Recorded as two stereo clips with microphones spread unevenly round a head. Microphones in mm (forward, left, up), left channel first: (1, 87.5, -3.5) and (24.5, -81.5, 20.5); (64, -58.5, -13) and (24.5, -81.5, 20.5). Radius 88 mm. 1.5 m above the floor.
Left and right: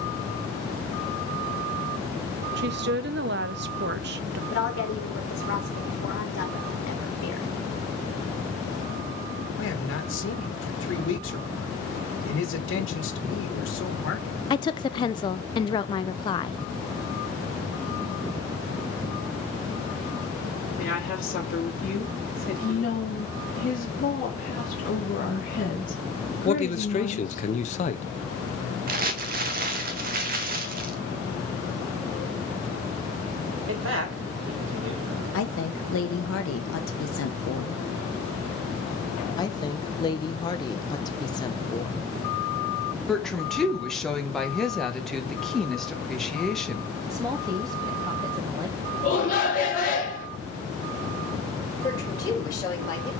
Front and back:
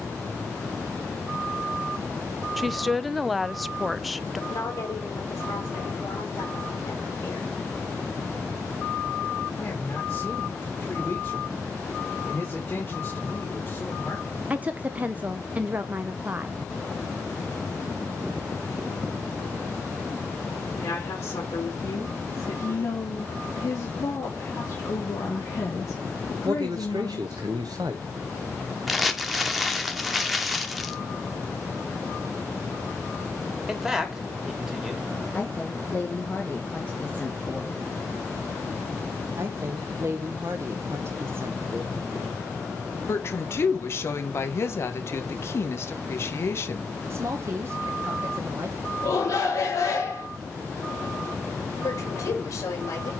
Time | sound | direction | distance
2.6 | a woman speaking | 80° right | 0.6 m
4.5 | a woman speaking | 75° left | 3 m
9.6 | a man speaking | 95° left | 2 m
14.5 | a woman speaking | 165° left | 0.5 m
20.8 | a woman speaking | 60° left | 4 m
22.6 | a woman speaking | 55° left | 1.7 m
26.4 | a man speaking | 145° left | 1.0 m
28.9 | crumpling | 90° right | 1.6 m
33.7 | a man speaking | 75° right | 3 m
35.3 | a woman speaking | 115° left | 1.1 m
39.4 | a woman speaking | 170° left | 0.9 m
43.1 | a woman speaking | 10° left | 1.7 m
47.1 | a woman speaking | 150° right | 1.0 m
49.0 | a shout | 55° left | 3.5 m
51.8 | a woman speaking | 25° left | 4.5 m